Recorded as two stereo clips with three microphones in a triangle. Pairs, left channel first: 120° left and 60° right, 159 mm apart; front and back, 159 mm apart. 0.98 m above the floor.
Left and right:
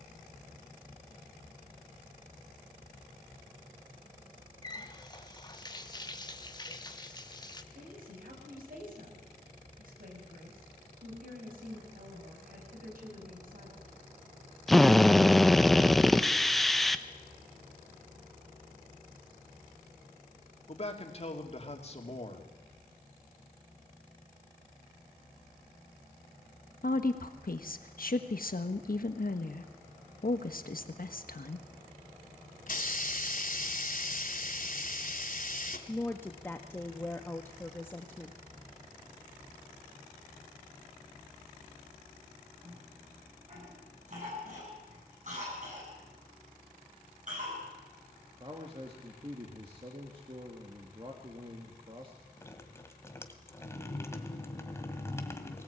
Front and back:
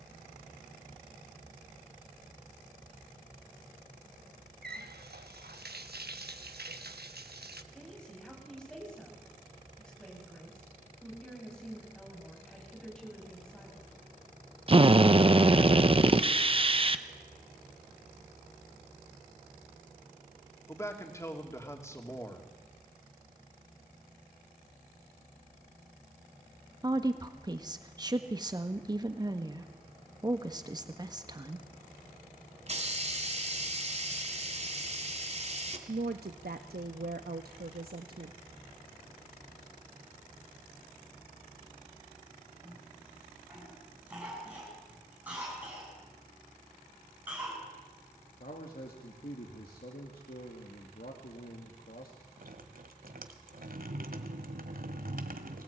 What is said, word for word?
Daisy, how can you say so? Exclaimed Grace, who, fearing a scene with Eleanor, had hitherto remained silent. Go back and tell them to hunt some more. Hardy poppies should be sown even earlier. August is the best time. Nor did that day wear out her resentment. Bowers has completed his southern story and then brought the wind across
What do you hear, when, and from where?
4.6 s a running tap: 175° right, 1.0 m
7.7 s a woman speaking: 85° right, 6.5 m
14.7 s a drill: 150° right, 0.8 m
20.7 s a man speaking: 70° left, 2.5 m
26.8 s a woman speaking: 120° left, 1.4 m
32.7 s a hiss: 140° left, 1.7 m
35.9 s a woman speaking: 165° right, 1.0 m
42.6 s a cough: 100° right, 9.5 m
48.4 s a man speaking: 5° right, 2 m
52.4 s dripping: 170° right, 1.6 m